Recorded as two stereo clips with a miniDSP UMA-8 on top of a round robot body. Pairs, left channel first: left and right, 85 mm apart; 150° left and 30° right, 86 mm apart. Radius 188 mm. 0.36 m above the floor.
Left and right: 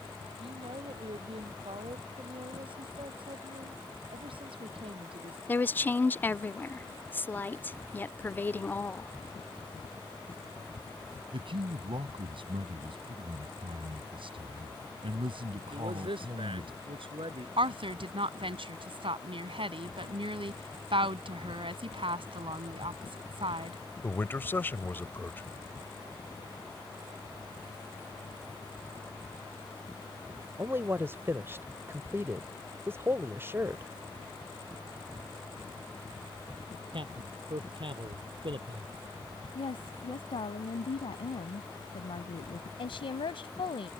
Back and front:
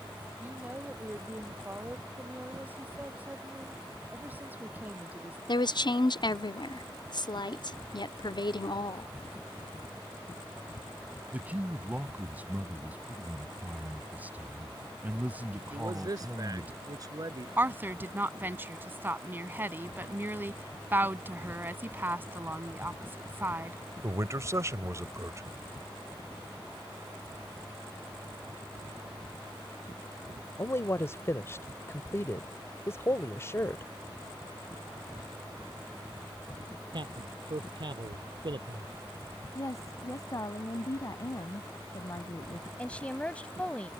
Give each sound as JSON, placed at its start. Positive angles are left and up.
{"t": 0.4, "sound": "a woman speaking", "azimuth_deg": -100}
{"t": 5.5, "sound": "a woman speaking", "azimuth_deg": 155}
{"t": 11.3, "sound": "a man speaking", "azimuth_deg": -105}
{"t": 15.7, "sound": "a man speaking", "azimuth_deg": -75}
{"t": 17.6, "sound": "a woman speaking", "azimuth_deg": -100}
{"t": 24.0, "sound": "a man speaking", "azimuth_deg": 25}
{"t": 30.6, "sound": "a man speaking", "azimuth_deg": -150}
{"t": 36.9, "sound": "a man speaking", "azimuth_deg": -65}
{"t": 39.5, "sound": "a woman speaking", "azimuth_deg": 95}
{"t": 42.8, "sound": "a woman speaking", "azimuth_deg": 75}